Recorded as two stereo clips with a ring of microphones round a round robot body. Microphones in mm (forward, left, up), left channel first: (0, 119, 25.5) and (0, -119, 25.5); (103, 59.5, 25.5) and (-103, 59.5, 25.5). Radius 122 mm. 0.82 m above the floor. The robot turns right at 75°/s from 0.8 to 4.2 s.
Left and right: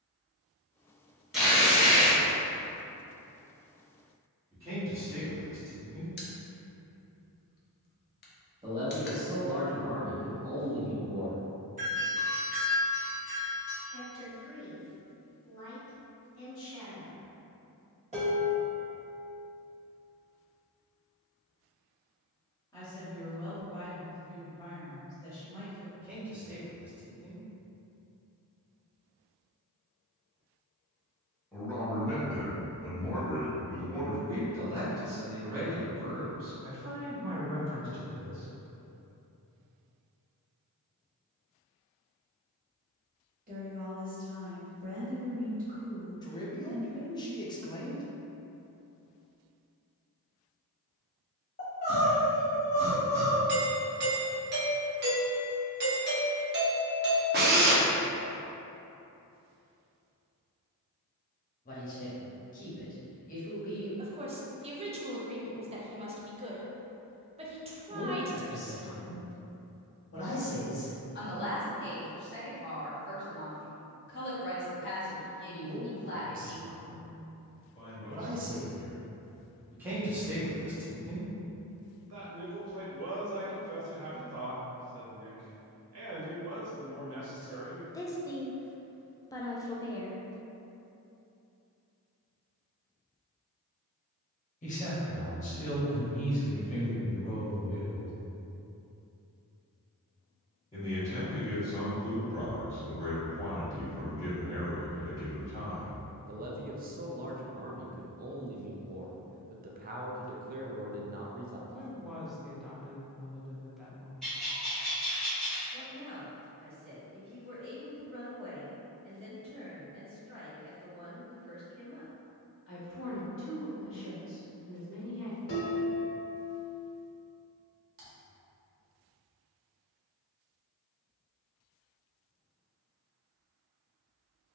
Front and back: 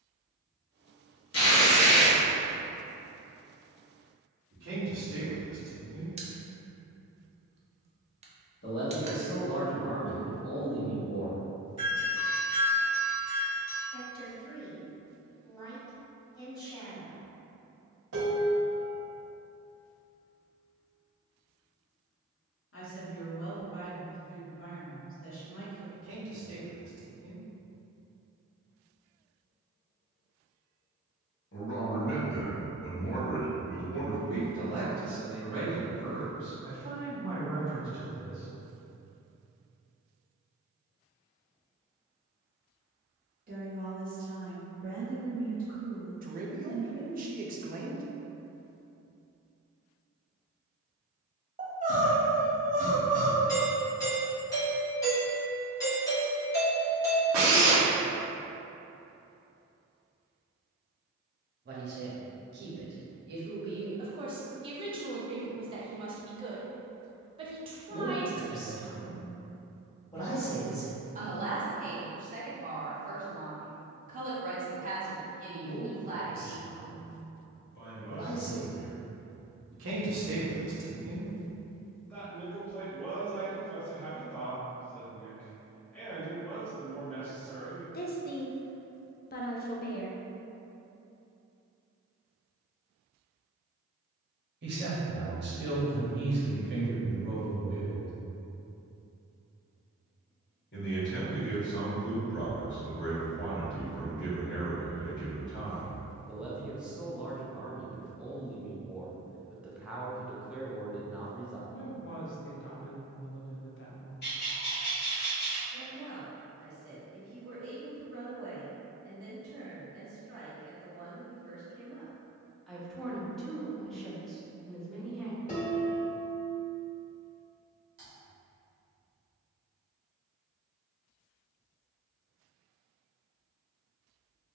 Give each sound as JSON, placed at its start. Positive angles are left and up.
{"t": 1.3, "sound": "tearing paper", "azimuth_deg": -5, "distance_m": 1.5}
{"t": 4.5, "sound": "a man speaking", "azimuth_deg": -165, "distance_m": 1.5}
{"t": 6.2, "sound": "a pop", "azimuth_deg": 125, "distance_m": 0.7}
{"t": 8.6, "sound": "a man speaking", "azimuth_deg": -15, "distance_m": 1.5}
{"t": 11.8, "sound": "a doorbell", "azimuth_deg": -125, "distance_m": 1.6}
{"t": 13.9, "sound": "a woman speaking", "azimuth_deg": 70, "distance_m": 1.6}
{"t": 18.1, "sound": "dishes clattering", "azimuth_deg": -155, "distance_m": 1.4}
{"t": 22.7, "sound": "a woman speaking", "azimuth_deg": 15, "distance_m": 1.3}
{"t": 25.9, "sound": "a man speaking", "azimuth_deg": -175, "distance_m": 1.2}
{"t": 31.5, "sound": "a man speaking", "azimuth_deg": 10, "distance_m": 1.5}
{"t": 34.3, "sound": "a man speaking", "azimuth_deg": -110, "distance_m": 1.8}
{"t": 36.6, "sound": "a man speaking", "azimuth_deg": -115, "distance_m": 1.8}
{"t": 43.5, "sound": "a woman speaking", "azimuth_deg": -140, "distance_m": 1.4}
{"t": 46.2, "sound": "a man speaking", "azimuth_deg": 155, "distance_m": 0.6}
{"t": 51.6, "sound": "crying", "azimuth_deg": 135, "distance_m": 0.9}
{"t": 53.5, "sound": "a doorbell", "azimuth_deg": -70, "distance_m": 1.0}
{"t": 57.3, "sound": "a drill", "azimuth_deg": -140, "distance_m": 0.7}
{"t": 61.6, "sound": "a man speaking", "azimuth_deg": 145, "distance_m": 1.2}
{"t": 64.0, "sound": "a woman speaking", "azimuth_deg": -135, "distance_m": 0.6}
{"t": 67.9, "sound": "a man speaking", "azimuth_deg": 70, "distance_m": 1.7}
{"t": 71.2, "sound": "a woman speaking", "azimuth_deg": 130, "distance_m": 1.3}
{"t": 75.6, "sound": "a man speaking", "azimuth_deg": -40, "distance_m": 0.5}
{"t": 77.8, "sound": "a man speaking", "azimuth_deg": 25, "distance_m": 1.4}
{"t": 79.7, "sound": "a man speaking", "azimuth_deg": -170, "distance_m": 1.2}
{"t": 82.1, "sound": "a man speaking", "azimuth_deg": -80, "distance_m": 1.1}
{"t": 87.9, "sound": "a woman speaking", "azimuth_deg": 20, "distance_m": 0.5}
{"t": 94.6, "sound": "a man speaking", "azimuth_deg": 150, "distance_m": 1.2}
{"t": 100.7, "sound": "a man speaking", "azimuth_deg": 20, "distance_m": 1.3}
{"t": 106.3, "sound": "a man speaking", "azimuth_deg": -100, "distance_m": 0.5}
{"t": 111.7, "sound": "a woman speaking", "azimuth_deg": 0, "distance_m": 0.7}
{"t": 114.2, "sound": "a bird", "azimuth_deg": 5, "distance_m": 1.3}
{"t": 115.7, "sound": "a woman speaking", "azimuth_deg": -155, "distance_m": 1.2}
{"t": 122.7, "sound": "a woman speaking", "azimuth_deg": 90, "distance_m": 1.3}
{"t": 125.5, "sound": "dishes clattering", "azimuth_deg": 55, "distance_m": 1.2}
{"t": 128.0, "sound": "typing on a keyboard", "azimuth_deg": -125, "distance_m": 1.2}